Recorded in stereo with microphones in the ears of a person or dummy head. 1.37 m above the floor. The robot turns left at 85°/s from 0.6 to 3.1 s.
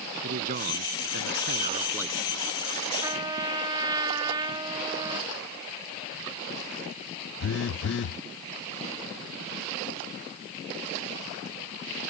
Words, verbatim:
Little John and the Singer of Light.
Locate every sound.
0.2 s a man speaking: 50° right; by 2.2 s 175° left
3.0 s a trumpet: 15° right (ahead or behind); by 5.2 s 20° right (ahead or behind)
7.4 s a phone buzzing: 55° left (ahead or behind)